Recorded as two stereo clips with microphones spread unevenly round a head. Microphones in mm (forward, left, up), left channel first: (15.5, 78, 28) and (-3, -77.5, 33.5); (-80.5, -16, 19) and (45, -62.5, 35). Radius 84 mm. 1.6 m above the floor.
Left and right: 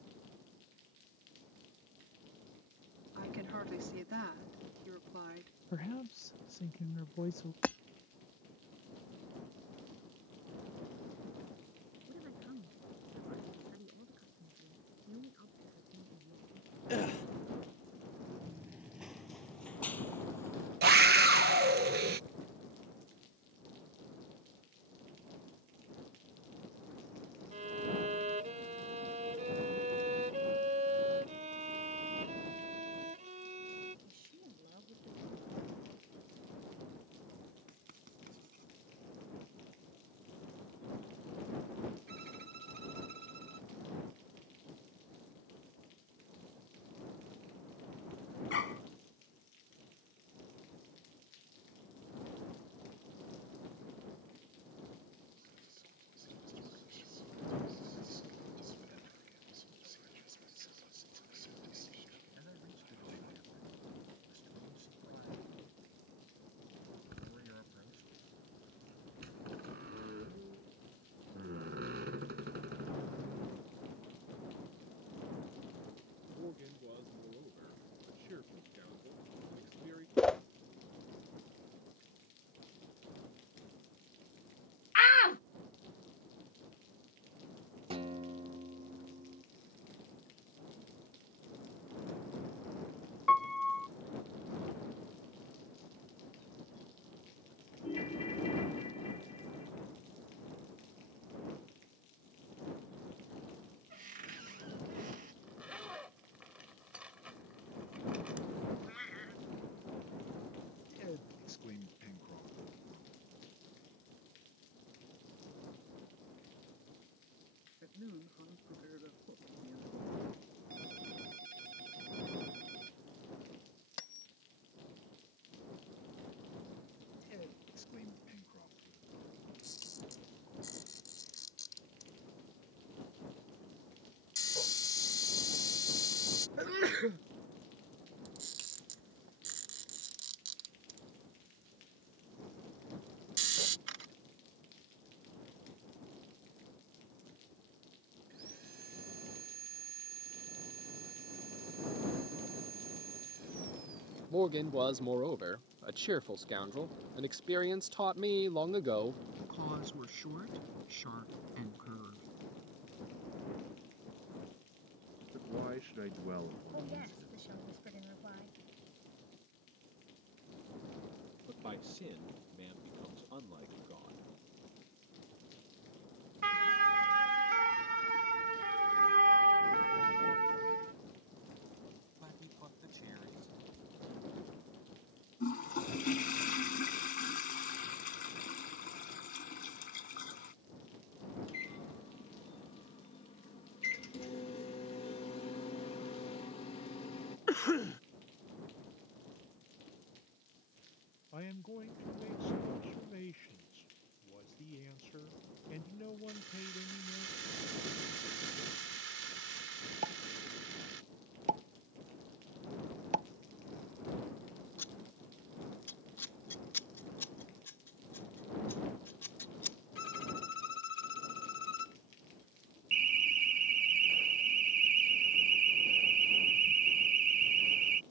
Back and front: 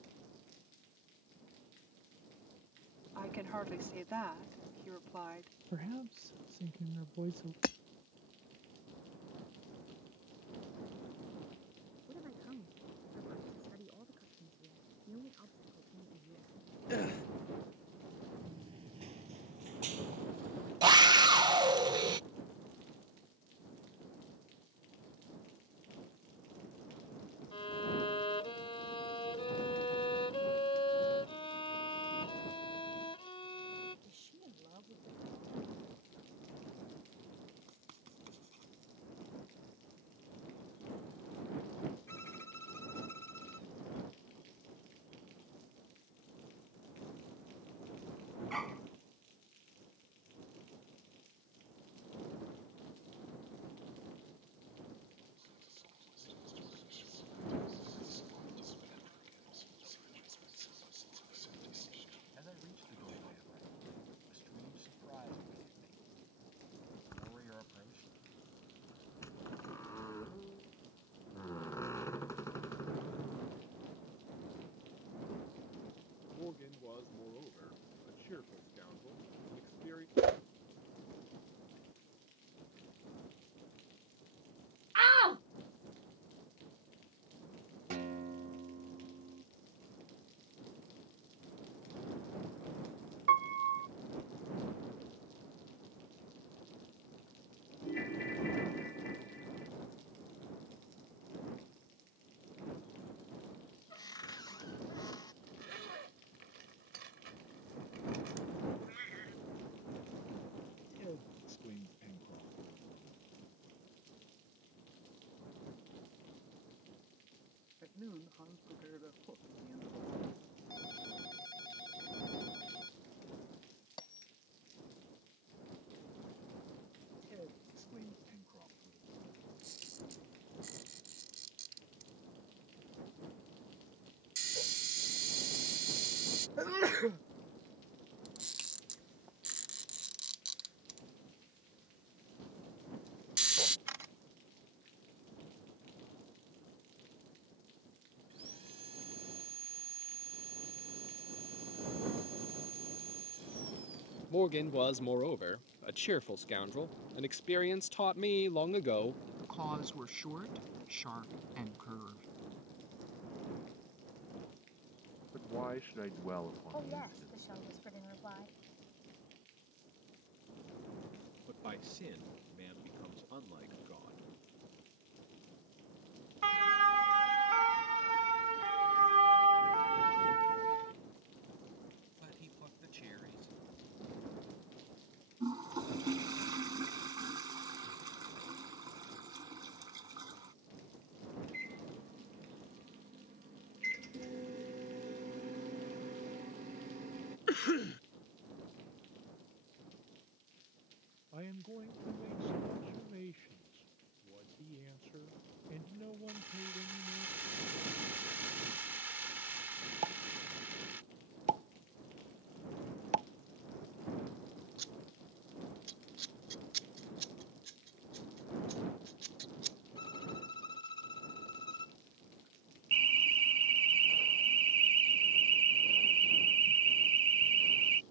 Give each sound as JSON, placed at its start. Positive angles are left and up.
{"t": 3.1, "sound": "a woman speaking", "azimuth_deg": -95}
{"t": 5.7, "sound": "a woman speaking", "azimuth_deg": 35}
{"t": 7.6, "sound": "breaking glass", "azimuth_deg": 165}
{"t": 12.1, "sound": "a woman speaking", "azimuth_deg": -90}
{"t": 16.9, "sound": "a gasp", "azimuth_deg": 125}
{"t": 18.4, "sound": "running footsteps", "azimuth_deg": -35}
{"t": 20.8, "sound": "a scream", "azimuth_deg": -75}
{"t": 27.5, "sound": "a violin", "azimuth_deg": -145}
{"t": 34.0, "sound": "a woman speaking", "azimuth_deg": -60}
{"t": 37.7, "sound": "writing", "azimuth_deg": -60}
{"t": 42.1, "sound": "a violin", "azimuth_deg": -130}
{"t": 48.5, "sound": "a dog barking", "azimuth_deg": 70}
{"t": 55.4, "sound": "whispering", "azimuth_deg": -60}
{"t": 62.3, "sound": "a man speaking", "azimuth_deg": -100}
{"t": 67.1, "sound": "a door slam", "azimuth_deg": -130}
{"t": 76.3, "sound": "a man speaking", "azimuth_deg": -125}
{"t": 80.2, "sound": "a whoosh", "azimuth_deg": -5}
{"t": 85.0, "sound": "a shout", "azimuth_deg": 45}
{"t": 87.9, "sound": "a guitar", "azimuth_deg": -40}
{"t": 93.3, "sound": "a piano", "azimuth_deg": -5}
{"t": 97.8, "sound": "a ringtone", "azimuth_deg": 140}
{"t": 103.9, "sound": "a cupboard door", "azimuth_deg": -140}
{"t": 105.4, "sound": "a zipper", "azimuth_deg": -15}
{"t": 108.9, "sound": "a cat meowing", "azimuth_deg": -5}
{"t": 110.9, "sound": "a man speaking", "azimuth_deg": 115}
{"t": 117.8, "sound": "a man speaking", "azimuth_deg": -95}
{"t": 120.7, "sound": "a ringtone", "azimuth_deg": -140}
{"t": 124.0, "sound": "a bell", "azimuth_deg": 95}
{"t": 127.2, "sound": "a man speaking", "azimuth_deg": 55}
{"t": 129.6, "sound": "a camera shutter", "azimuth_deg": 15}
{"t": 136.6, "sound": "a sneeze", "azimuth_deg": -85}
{"t": 138.2, "sound": "a camera shutter", "azimuth_deg": -105}
{"t": 143.9, "sound": "a camera shutter", "azimuth_deg": -90}
{"t": 148.3, "sound": "sawing", "azimuth_deg": -65}
{"t": 154.3, "sound": "a man speaking", "azimuth_deg": -160}
{"t": 159.4, "sound": "a woman speaking", "azimuth_deg": -105}
{"t": 165.3, "sound": "a man speaking", "azimuth_deg": -125}
{"t": 166.7, "sound": "a woman speaking", "azimuth_deg": -130}
{"t": 171.5, "sound": "a man speaking", "azimuth_deg": -45}
{"t": 176.4, "sound": "a siren", "azimuth_deg": -60}
{"t": 182.2, "sound": "a man speaking", "azimuth_deg": -30}
{"t": 183.7, "sound": "knocking", "azimuth_deg": -125}
{"t": 185.4, "sound": "a toilet flushing", "azimuth_deg": 45}
{"t": 191.5, "sound": "a microwave", "azimuth_deg": 30}
{"t": 197.5, "sound": "a cough", "azimuth_deg": 160}
{"t": 201.3, "sound": "a man speaking", "azimuth_deg": 35}
{"t": 206.3, "sound": "keys jangling", "azimuth_deg": -95}
{"t": 210.0, "sound": "a pop", "azimuth_deg": -55}
{"t": 214.8, "sound": "scissors", "azimuth_deg": 5}
{"t": 219.9, "sound": "a violin", "azimuth_deg": 95}
{"t": 222.9, "sound": "an alarm", "azimuth_deg": -60}